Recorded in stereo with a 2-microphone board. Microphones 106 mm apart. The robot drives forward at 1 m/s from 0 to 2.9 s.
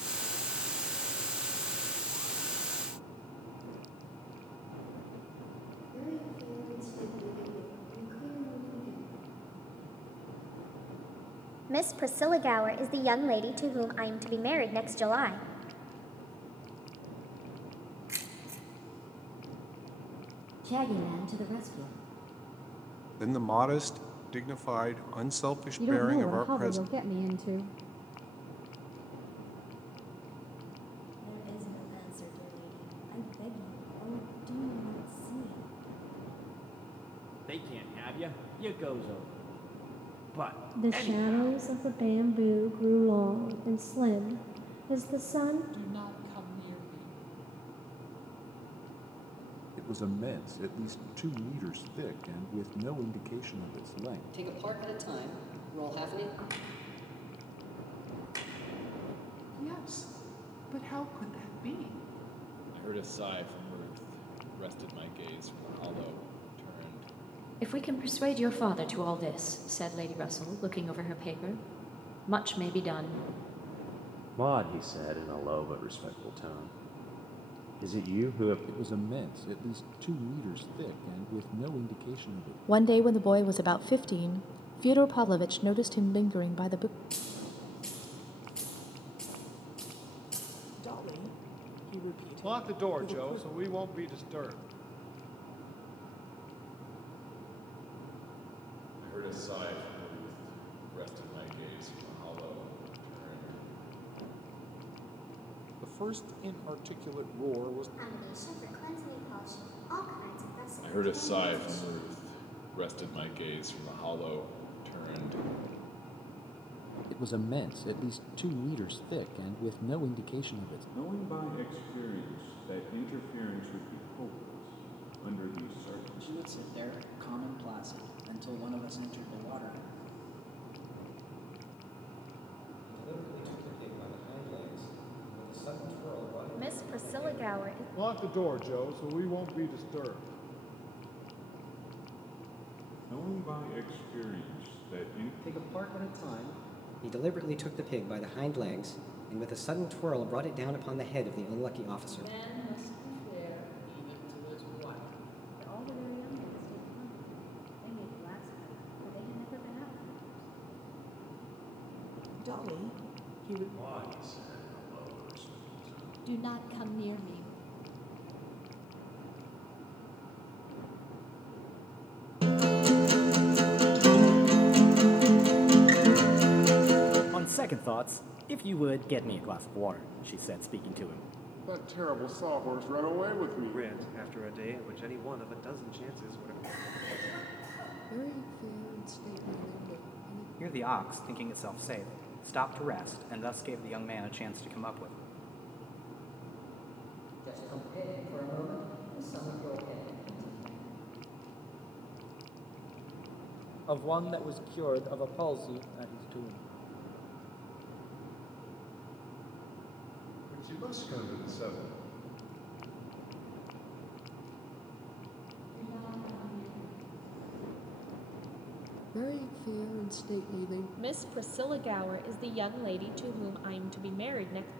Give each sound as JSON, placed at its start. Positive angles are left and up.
{"t": 5.9, "sound": "a woman speaking", "side_deg": 80, "distance_m": 5.0}
{"t": 11.7, "sound": "a woman speaking", "side_deg": -25, "distance_m": 0.9}
{"t": 18.1, "sound": "keys jangling", "side_deg": -25, "distance_m": 1.4}
{"t": 20.6, "sound": "a woman speaking", "side_deg": -70, "distance_m": 1.3}
{"t": 23.2, "sound": "a man speaking", "side_deg": 0, "distance_m": 0.7}
{"t": 25.8, "sound": "a woman speaking", "side_deg": -50, "distance_m": 0.6}
{"t": 31.2, "sound": "a woman speaking", "side_deg": 50, "distance_m": 2.5}
{"t": 37.5, "sound": "a man speaking", "side_deg": -10, "distance_m": 1.1}
{"t": 40.8, "sound": "a woman speaking", "side_deg": -75, "distance_m": 0.8}
{"t": 45.7, "sound": "a woman speaking", "side_deg": -60, "distance_m": 2.5}
{"t": 49.8, "sound": "a man speaking", "side_deg": -30, "distance_m": 1.1}
{"t": 54.3, "sound": "a man speaking", "side_deg": -75, "distance_m": 3.0}
{"t": 56.4, "sound": "a crack", "side_deg": -40, "distance_m": 4.0}
{"t": 59.5, "sound": "a woman speaking", "side_deg": 10, "distance_m": 2.5}
{"t": 62.7, "sound": "a man speaking", "side_deg": -80, "distance_m": 1.1}
{"t": 67.6, "sound": "a woman speaking", "side_deg": 10, "distance_m": 1.6}
{"t": 74.4, "sound": "a man speaking", "side_deg": -50, "distance_m": 0.6}
{"t": 78.7, "sound": "a man speaking", "side_deg": -50, "distance_m": 0.6}
{"t": 82.7, "sound": "a woman speaking", "side_deg": 45, "distance_m": 0.5}
{"t": 87.1, "sound": "a dropped coin", "side_deg": 5, "distance_m": 9.5}
{"t": 90.8, "sound": "a woman speaking", "side_deg": 60, "distance_m": 1.2}
{"t": 92.4, "sound": "a man speaking", "side_deg": -10, "distance_m": 1.1}
{"t": 99.0, "sound": "a man speaking", "side_deg": -40, "distance_m": 6.0}
{"t": 105.8, "sound": "a man speaking", "side_deg": -65, "distance_m": 0.9}
{"t": 108.0, "sound": "a woman speaking", "side_deg": 30, "distance_m": 4.5}
{"t": 110.8, "sound": "a man speaking", "side_deg": 85, "distance_m": 1.6}
{"t": 117.1, "sound": "a man speaking", "side_deg": 50, "distance_m": 0.7}
{"t": 121.0, "sound": "a man speaking", "side_deg": 50, "distance_m": 1.8}
{"t": 126.2, "sound": "a man speaking", "side_deg": -65, "distance_m": 3.5}
{"t": 132.9, "sound": "a man speaking", "side_deg": 55, "distance_m": 7.5}
{"t": 136.6, "sound": "a woman speaking", "side_deg": -20, "distance_m": 1.6}
{"t": 137.9, "sound": "a man speaking", "side_deg": 35, "distance_m": 1.1}
{"t": 143.1, "sound": "a man speaking", "side_deg": 15, "distance_m": 1.7}
{"t": 145.4, "sound": "a man speaking", "side_deg": 25, "distance_m": 2.5}
{"t": 147.0, "sound": "a man speaking", "side_deg": 0, "distance_m": 1.2}
{"t": 152.1, "sound": "a woman speaking", "side_deg": 70, "distance_m": 4.5}
{"t": 155.6, "sound": "a woman speaking", "side_deg": 30, "distance_m": 2.0}
{"t": 162.4, "sound": "a woman speaking", "side_deg": -60, "distance_m": 2.0}
{"t": 163.8, "sound": "a man speaking", "side_deg": -5, "distance_m": 7.5}
{"t": 166.3, "sound": "a woman speaking", "side_deg": 65, "distance_m": 1.4}
{"t": 172.4, "sound": "a guitar", "side_deg": -60, "distance_m": 1.5}
{"t": 177.3, "sound": "a man speaking", "side_deg": 15, "distance_m": 0.7}
{"t": 181.7, "sound": "a man speaking", "side_deg": -60, "distance_m": 1.9}
{"t": 183.7, "sound": "a man speaking", "side_deg": -15, "distance_m": 1.6}
{"t": 186.6, "sound": "a cough", "side_deg": 25, "distance_m": 10.0}
{"t": 188.1, "sound": "a woman speaking", "side_deg": 40, "distance_m": 1.5}
{"t": 190.6, "sound": "a man speaking", "side_deg": 15, "distance_m": 1.3}
{"t": 197.4, "sound": "a man speaking", "side_deg": 30, "distance_m": 5.5}
{"t": 203.9, "sound": "a man speaking", "side_deg": 50, "distance_m": 0.9}
{"t": 210.5, "sound": "a man speaking", "side_deg": 35, "distance_m": 5.0}
{"t": 215.7, "sound": "a woman speaking", "side_deg": 45, "distance_m": 8.0}
{"t": 219.1, "sound": "a woman speaking", "side_deg": 45, "distance_m": 1.1}
{"t": 221.0, "sound": "a woman speaking", "side_deg": -65, "distance_m": 1.1}